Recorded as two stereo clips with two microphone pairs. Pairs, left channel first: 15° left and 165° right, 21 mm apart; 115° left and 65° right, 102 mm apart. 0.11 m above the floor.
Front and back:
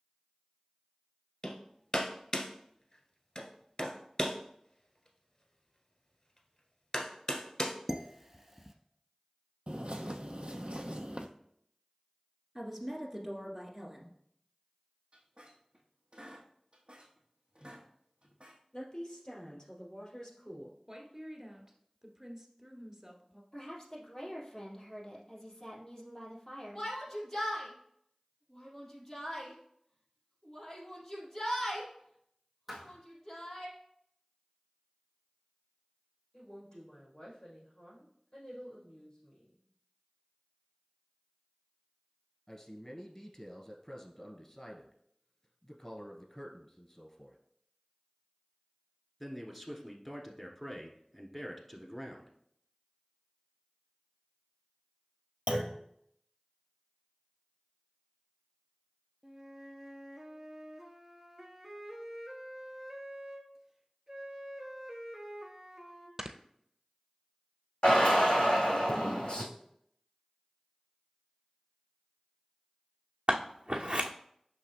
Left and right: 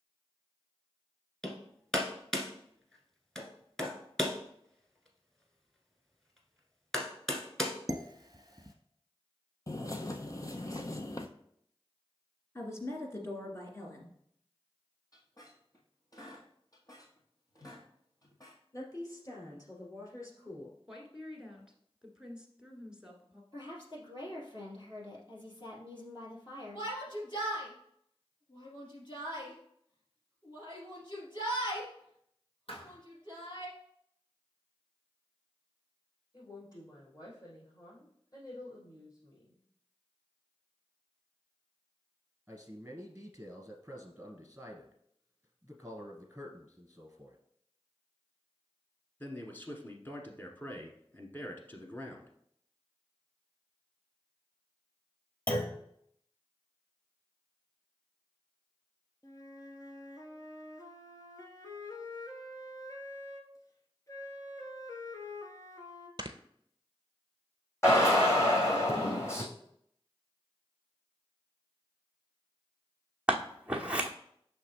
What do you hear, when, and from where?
1.4 s hammering: 30° left, 1.3 m
7.9 s dishes clattering: 95° right, 1.2 m
9.7 s a bird: 165° left, 0.7 m
12.6 s a woman speaking: 140° left, 1.9 m
15.1 s a squeak: 160° left, 1.5 m
18.7 s a woman speaking: 65° left, 2.5 m
20.9 s a woman speaking: 145° right, 1.5 m
23.5 s a woman speaking: 80° left, 3 m
26.8 s a shout: 80° left, 3.5 m
32.7 s a thud: 110° left, 2 m
36.3 s a woman speaking: 60° left, 4 m
42.5 s a man speaking: 25° right, 1.2 m
49.2 s a man speaking: 110° left, 1.2 m
55.5 s a clunk: straight behind, 1.8 m
59.2 s a flute: 135° left, 0.9 m
66.2 s snoring: 105° right, 0.7 m
67.8 s a drill: 50° left, 3 m
73.3 s scissors: 145° right, 1.0 m